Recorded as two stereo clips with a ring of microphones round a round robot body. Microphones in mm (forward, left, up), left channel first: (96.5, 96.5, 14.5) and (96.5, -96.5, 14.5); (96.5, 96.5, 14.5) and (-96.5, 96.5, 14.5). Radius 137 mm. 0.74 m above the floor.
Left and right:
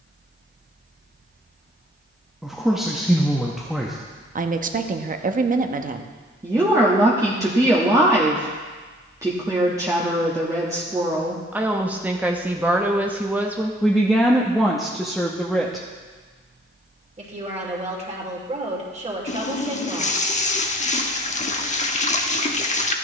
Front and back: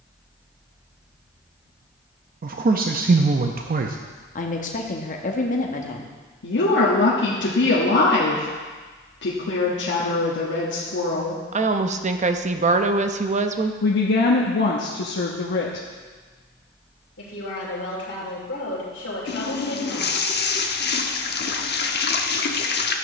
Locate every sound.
2.4 s a man speaking: straight behind, 0.5 m
4.3 s a woman speaking: 50° right, 0.8 m
6.4 s a woman speaking: 20° right, 1.2 m
11.5 s a woman speaking: 170° right, 0.5 m
13.8 s a woman speaking: straight ahead, 0.9 m
17.2 s a woman speaking: 35° right, 2.5 m
19.3 s a running tap: 35° left, 1.0 m